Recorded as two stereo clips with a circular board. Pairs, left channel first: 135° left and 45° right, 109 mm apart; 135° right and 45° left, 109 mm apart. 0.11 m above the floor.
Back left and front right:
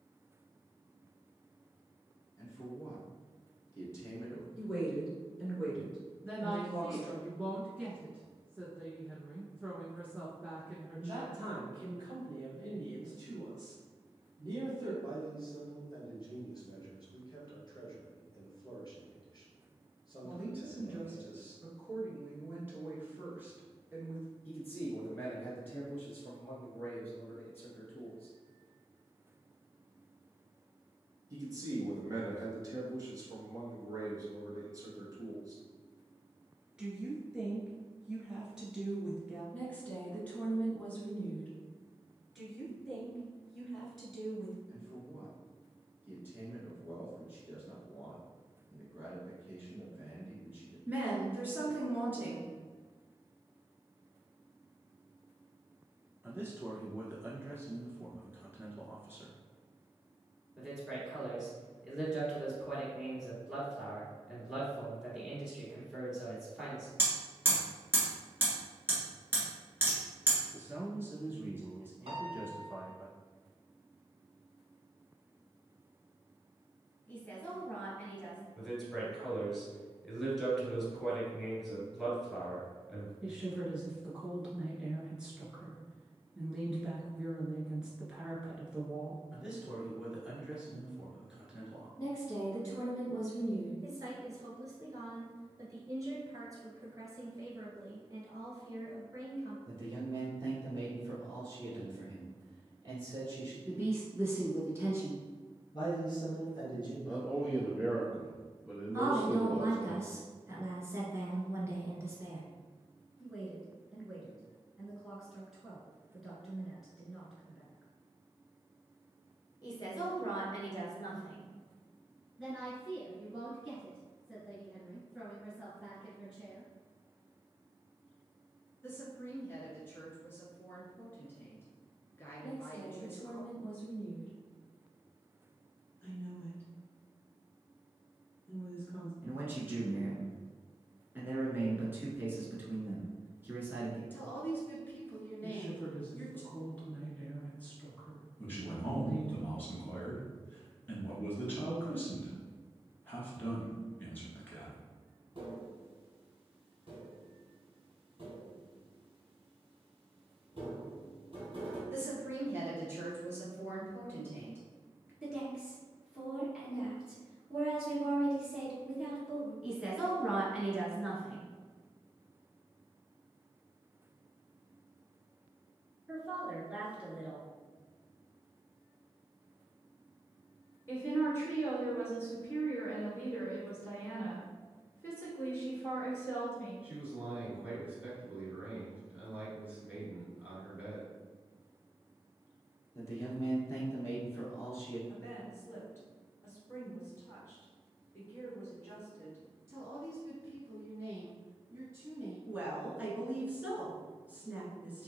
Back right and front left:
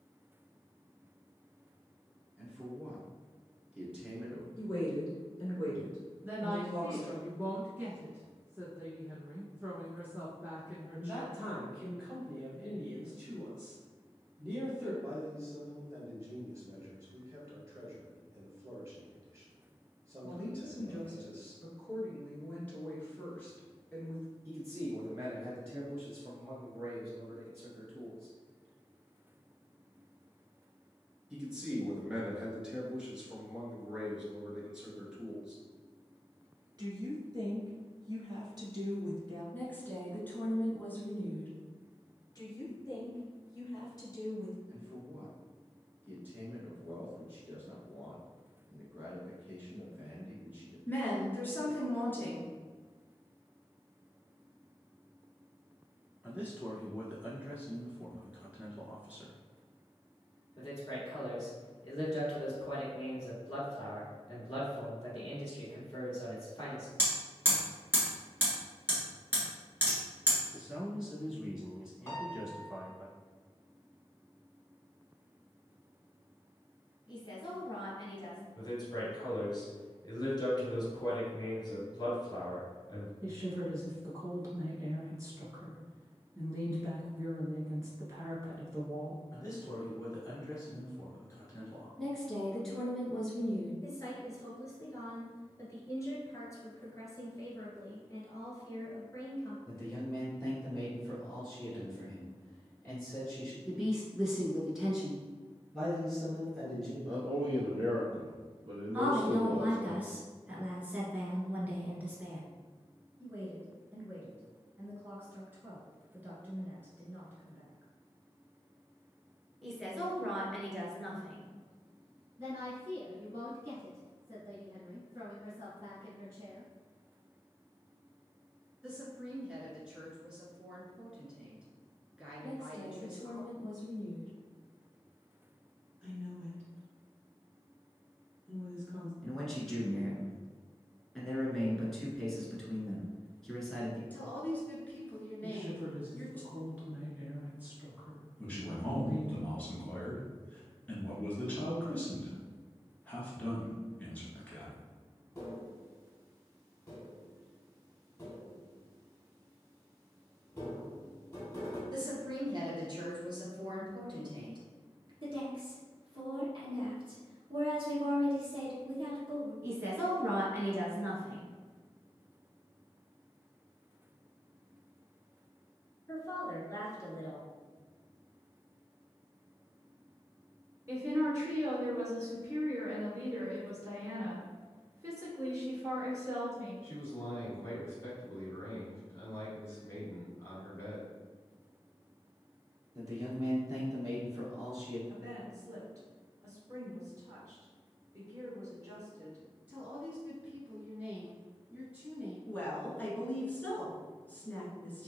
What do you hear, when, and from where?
2.4 s a man speaking: 115° left, 1.2 m
4.6 s a woman speaking: 140° right, 1.6 m
6.2 s a woman speaking: 5° left, 1.2 m
11.0 s a man speaking: 40° right, 1.9 m
15.0 s a man speaking: 100° left, 1.6 m
20.2 s a woman speaking: 85° right, 1.5 m
24.4 s a man speaking: 85° left, 1.2 m
31.3 s a man speaking: 35° right, 1.3 m
36.8 s a woman speaking: 35° left, 1.5 m
39.5 s a woman speaking: 175° right, 1.1 m
42.4 s a woman speaking: 140° right, 1.8 m
44.7 s a man speaking: straight ahead, 1.5 m
50.9 s a woman speaking: 90° right, 1.2 m
56.2 s a man speaking: 10° right, 1.1 m
60.6 s a man speaking: 140° right, 1.3 m
67.0 s hammering: 5° right, 1.5 m
70.5 s a man speaking: 30° right, 1.2 m
72.1 s a piano: 70° right, 1.7 m
77.1 s a woman speaking: 155° right, 1.8 m
78.6 s a man speaking: 140° right, 1.6 m
83.2 s a woman speaking: 30° left, 1.4 m
89.3 s a man speaking: 125° right, 1.4 m
92.0 s a woman speaking: 140° left, 1.7 m
93.8 s a woman speaking: 85° right, 1.5 m
99.7 s a man speaking: 60° right, 2.0 m
103.7 s a woman speaking: 35° right, 1.2 m
105.7 s a man speaking: 135° left, 1.7 m
107.0 s a man speaking: 40° left, 2.0 m
108.9 s a woman speaking: 15° right, 1.2 m
113.2 s a woman speaking: 35° left, 1.1 m
119.6 s a woman speaking: 135° left, 1.3 m
122.4 s a woman speaking: 30° left, 1.7 m
128.8 s a woman speaking: 115° left, 1.1 m
132.4 s a woman speaking: 65° left, 1.4 m
136.0 s a woman speaking: 100° left, 1.5 m
139.2 s a man speaking: 55° right, 1.1 m
144.1 s a woman speaking: 175° left, 1.1 m
145.4 s a woman speaking: 85° left, 1.6 m
148.4 s a man speaking: 170° left, 1.1 m
155.3 s tapping: 70° right, 1.7 m
161.9 s a woman speaking: 15° left, 1.8 m
165.2 s a woman speaking: 35° left, 2.0 m
169.6 s a woman speaking: 30° left, 1.4 m
176.1 s a woman speaking: 110° right, 1.3 m
180.9 s a woman speaking: 85° left, 1.8 m
186.8 s a man speaking: 105° right, 1.6 m
192.9 s a man speaking: 85° left, 1.4 m
195.1 s a woman speaking: 85° left, 1.8 m
199.7 s a woman speaking: 20° right, 1.2 m
202.5 s a woman speaking: 90° right, 1.1 m